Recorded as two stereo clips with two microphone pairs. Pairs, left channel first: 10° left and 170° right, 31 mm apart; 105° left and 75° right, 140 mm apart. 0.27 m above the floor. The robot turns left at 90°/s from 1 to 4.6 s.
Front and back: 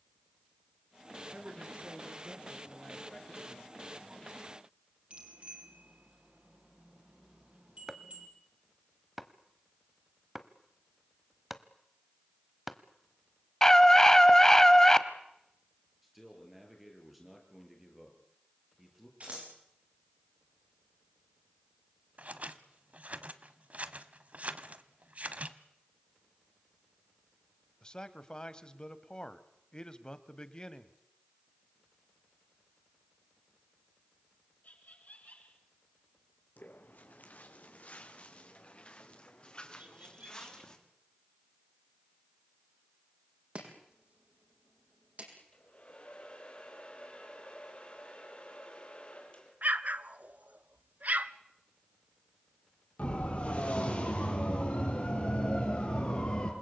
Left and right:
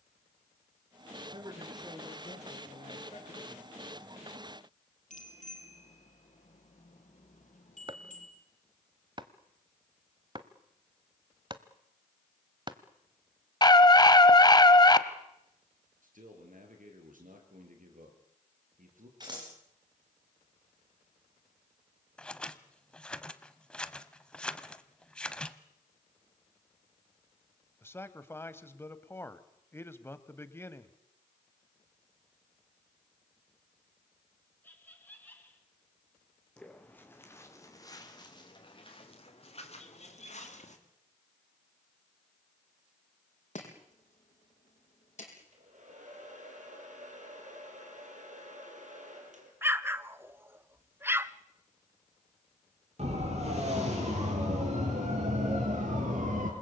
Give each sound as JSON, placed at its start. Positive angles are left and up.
{"t": 1.3, "sound": "a man speaking", "azimuth_deg": -120, "distance_m": 4.5}
{"t": 5.1, "sound": "a bicycle bell", "azimuth_deg": 135, "distance_m": 4.5}
{"t": 7.9, "sound": "chopping", "azimuth_deg": -95, "distance_m": 1.1}
{"t": 13.6, "sound": "a scream", "azimuth_deg": 65, "distance_m": 1.3}
{"t": 16.0, "sound": "a man speaking", "azimuth_deg": -90, "distance_m": 5.5}
{"t": 19.2, "sound": "scissors", "azimuth_deg": -135, "distance_m": 6.5}
{"t": 22.2, "sound": "scissors", "azimuth_deg": -175, "distance_m": 0.9}
{"t": 27.8, "sound": "a man speaking", "azimuth_deg": 45, "distance_m": 1.3}
{"t": 34.6, "sound": "laughter", "azimuth_deg": 30, "distance_m": 4.0}
{"t": 36.6, "sound": "footsteps", "azimuth_deg": 25, "distance_m": 3.0}
{"t": 39.8, "sound": "laughter", "azimuth_deg": 140, "distance_m": 5.0}
{"t": 43.5, "sound": "chopping", "azimuth_deg": 140, "distance_m": 5.5}
{"t": 45.4, "sound": "a hair dryer", "azimuth_deg": -45, "distance_m": 4.5}
{"t": 49.6, "sound": "an explosion", "azimuth_deg": -150, "distance_m": 0.7}
{"t": 53.0, "sound": "a siren", "azimuth_deg": -40, "distance_m": 8.0}